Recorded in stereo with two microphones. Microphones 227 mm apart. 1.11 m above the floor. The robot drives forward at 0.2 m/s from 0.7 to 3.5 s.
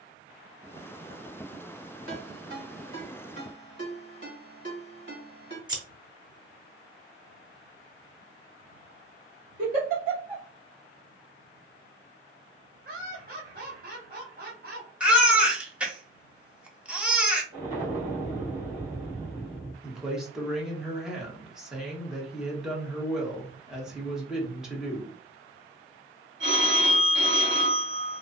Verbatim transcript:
He placed the ring in her hand, saying that he had done her will, as he was bidden to do.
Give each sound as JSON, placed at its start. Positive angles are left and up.
{"t": 2.1, "sound": "a ringtone", "side_deg": -65, "distance_m": 1.6}
{"t": 5.7, "sound": "scissors", "side_deg": -20, "distance_m": 0.9}
{"t": 9.6, "sound": "a giggle", "side_deg": -40, "distance_m": 1.8}
{"t": 12.8, "sound": "laughter", "side_deg": -40, "distance_m": 0.8}
{"t": 15.0, "sound": "a baby crying", "side_deg": -5, "distance_m": 0.7}
{"t": 17.5, "sound": "an explosion", "side_deg": -40, "distance_m": 1.8}
{"t": 19.8, "sound": "a man speaking", "side_deg": 0, "distance_m": 1.1}
{"t": 26.4, "sound": "a phone ringing", "side_deg": -50, "distance_m": 1.5}